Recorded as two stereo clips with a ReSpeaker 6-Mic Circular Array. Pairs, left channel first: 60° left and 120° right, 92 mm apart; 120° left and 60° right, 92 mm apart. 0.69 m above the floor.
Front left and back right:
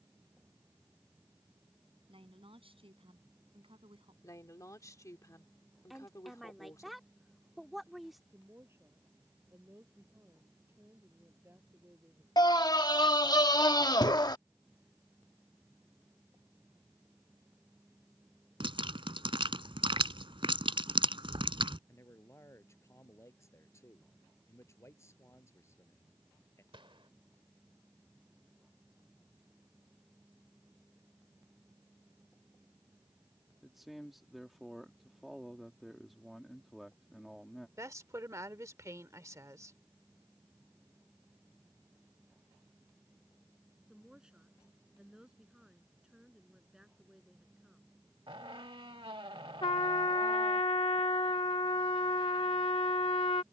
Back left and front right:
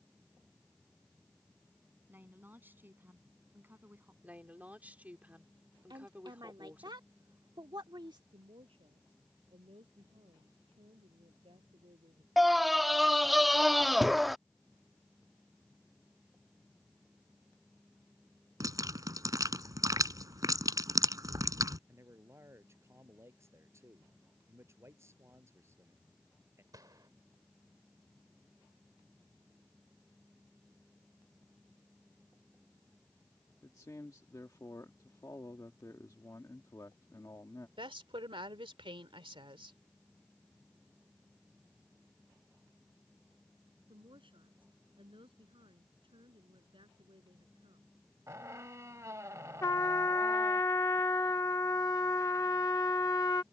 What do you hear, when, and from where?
2.1 s a woman speaking: 130° right
4.2 s a woman speaking: 10° left
5.9 s a woman speaking: 30° right
8.3 s a woman speaking: 55° right
12.4 s a scream: 30° left
18.6 s dripping: 110° right
21.9 s a man speaking: straight ahead
26.7 s a gunshot: 105° right
33.6 s a man speaking: 155° left
37.8 s a woman speaking: 65° right
43.9 s a woman speaking: 40° right
48.3 s a squeak: 115° right
49.6 s a trumpet: 70° left